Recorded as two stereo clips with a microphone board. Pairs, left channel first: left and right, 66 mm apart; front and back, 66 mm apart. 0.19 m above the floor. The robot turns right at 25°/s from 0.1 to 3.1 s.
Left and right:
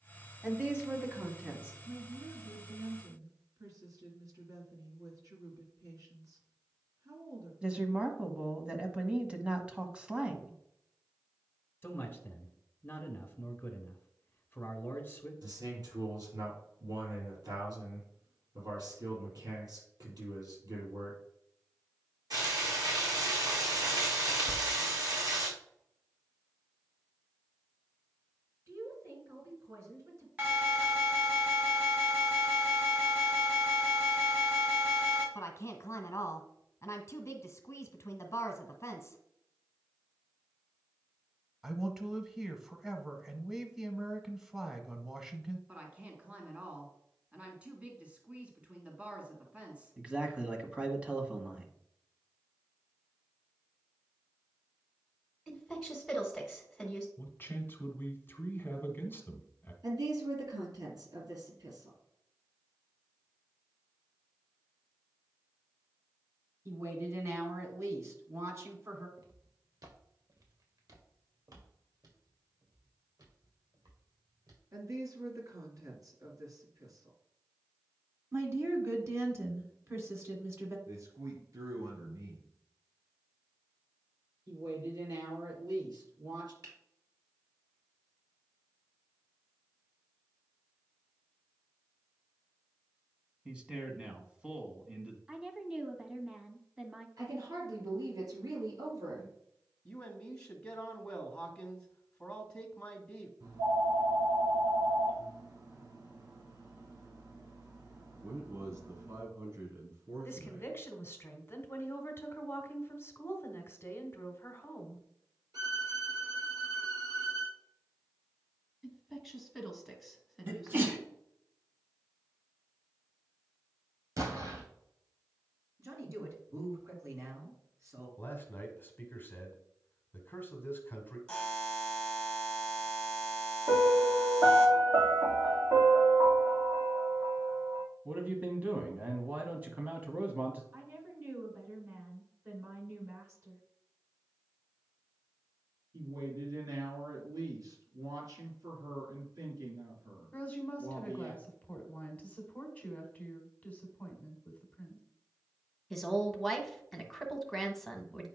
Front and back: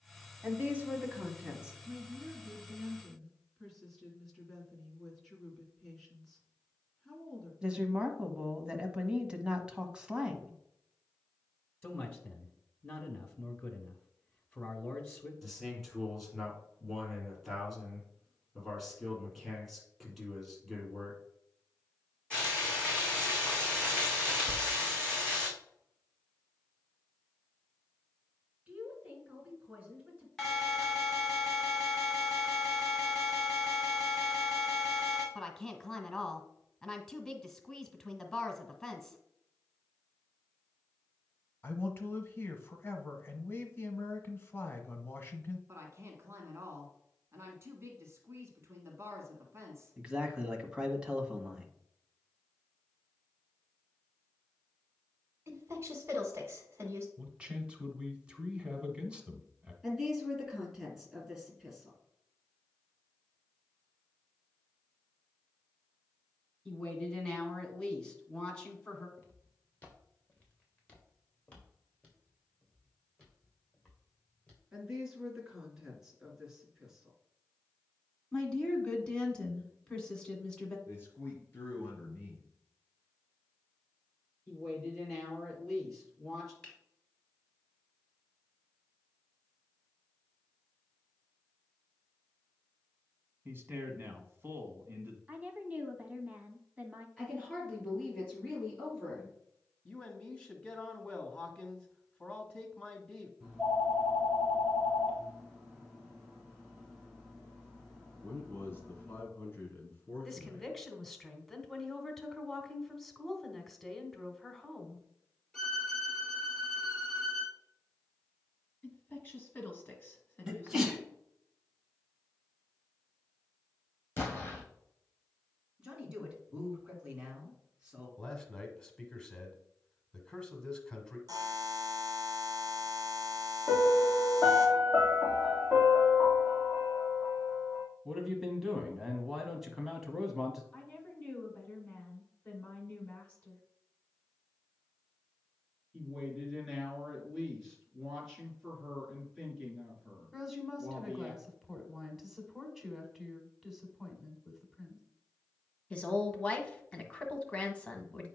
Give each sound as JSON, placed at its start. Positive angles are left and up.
{"t": 0.4, "sound": "a woman speaking", "azimuth_deg": -160, "distance_m": 1.7}
{"t": 1.9, "sound": "a woman speaking", "azimuth_deg": -120, "distance_m": 2.5}
{"t": 7.6, "sound": "a woman speaking", "azimuth_deg": -135, "distance_m": 1.0}
{"t": 11.8, "sound": "a man speaking", "azimuth_deg": 65, "distance_m": 1.1}
{"t": 15.4, "sound": "a man speaking", "azimuth_deg": -90, "distance_m": 4.5}
{"t": 22.3, "sound": "frying", "azimuth_deg": -75, "distance_m": 3.0}
{"t": 24.5, "sound": "a door slam", "azimuth_deg": -105, "distance_m": 1.2}
{"t": 28.7, "sound": "a woman speaking", "azimuth_deg": -115, "distance_m": 2.5}
{"t": 30.4, "sound": "an alarm", "azimuth_deg": -75, "distance_m": 1.8}
{"t": 35.4, "sound": "a woman speaking", "azimuth_deg": 85, "distance_m": 1.5}
{"t": 41.6, "sound": "a man speaking", "azimuth_deg": -10, "distance_m": 1.1}
{"t": 45.7, "sound": "a woman speaking", "azimuth_deg": -155, "distance_m": 1.8}
{"t": 50.0, "sound": "a man speaking", "azimuth_deg": -135, "distance_m": 1.3}
{"t": 55.5, "sound": "a woman speaking", "azimuth_deg": -175, "distance_m": 1.8}
{"t": 57.2, "sound": "a man speaking", "azimuth_deg": 115, "distance_m": 1.3}
{"t": 59.8, "sound": "a woman speaking", "azimuth_deg": -95, "distance_m": 3.5}
{"t": 66.7, "sound": "a woman speaking", "azimuth_deg": -75, "distance_m": 1.8}
{"t": 69.2, "sound": "footsteps", "azimuth_deg": -65, "distance_m": 2.0}
{"t": 74.7, "sound": "a woman speaking", "azimuth_deg": -100, "distance_m": 2.5}
{"t": 78.3, "sound": "a woman speaking", "azimuth_deg": -70, "distance_m": 1.8}
{"t": 80.9, "sound": "a man speaking", "azimuth_deg": -60, "distance_m": 4.5}
{"t": 84.5, "sound": "a woman speaking", "azimuth_deg": -80, "distance_m": 4.0}
{"t": 86.6, "sound": "a finger snap", "azimuth_deg": -75, "distance_m": 2.5}
{"t": 93.5, "sound": "a man speaking", "azimuth_deg": -155, "distance_m": 1.4}
{"t": 95.3, "sound": "a woman speaking", "azimuth_deg": -155, "distance_m": 1.2}
{"t": 97.2, "sound": "a woman speaking", "azimuth_deg": -80, "distance_m": 3.5}
{"t": 99.8, "sound": "a man speaking", "azimuth_deg": 45, "distance_m": 1.5}
{"t": 103.4, "sound": "a phone ringing", "azimuth_deg": -80, "distance_m": 3.5}
{"t": 108.2, "sound": "a man speaking", "azimuth_deg": -55, "distance_m": 2.5}
{"t": 110.2, "sound": "a woman speaking", "azimuth_deg": 85, "distance_m": 1.3}
{"t": 115.5, "sound": "a violin", "azimuth_deg": -80, "distance_m": 4.5}
{"t": 118.8, "sound": "a woman speaking", "azimuth_deg": 0, "distance_m": 1.7}
{"t": 120.5, "sound": "a sneeze", "azimuth_deg": -110, "distance_m": 1.6}
{"t": 124.2, "sound": "an explosion", "azimuth_deg": -60, "distance_m": 2.5}
{"t": 125.8, "sound": "a man speaking", "azimuth_deg": -110, "distance_m": 2.5}
{"t": 128.2, "sound": "a man speaking", "azimuth_deg": 75, "distance_m": 1.5}
{"t": 131.3, "sound": "a buzzer", "azimuth_deg": 165, "distance_m": 1.2}
{"t": 133.7, "sound": "a piano", "azimuth_deg": -90, "distance_m": 2.5}
{"t": 138.1, "sound": "a man speaking", "azimuth_deg": -105, "distance_m": 1.0}
{"t": 140.7, "sound": "a woman speaking", "azimuth_deg": -65, "distance_m": 2.0}
{"t": 145.9, "sound": "a woman speaking", "azimuth_deg": -90, "distance_m": 2.5}
{"t": 150.3, "sound": "a woman speaking", "azimuth_deg": 100, "distance_m": 1.6}
{"t": 155.9, "sound": "a woman speaking", "azimuth_deg": 20, "distance_m": 1.1}